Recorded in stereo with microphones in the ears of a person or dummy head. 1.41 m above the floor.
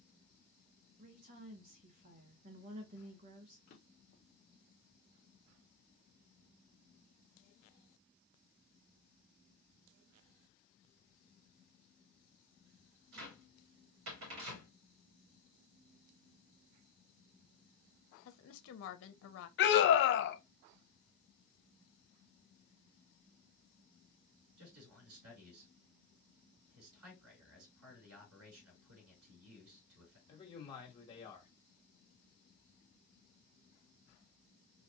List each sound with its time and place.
1.0 s a woman speaking: 45° right (ahead or behind), 0.6 m
3.7 s a drawer: 35° left (ahead or behind), 0.6 m
13.1 s a cupboard door: 65° right (ahead or behind), 1.8 m
18.2 s a woman speaking: 75° left (ahead or behind), 0.8 m
19.6 s a scream: 65° left (ahead or behind), 0.8 m
24.6 s a man speaking: 90° right, 2.5 m
30.3 s a man speaking: 25° left (ahead or behind), 1.6 m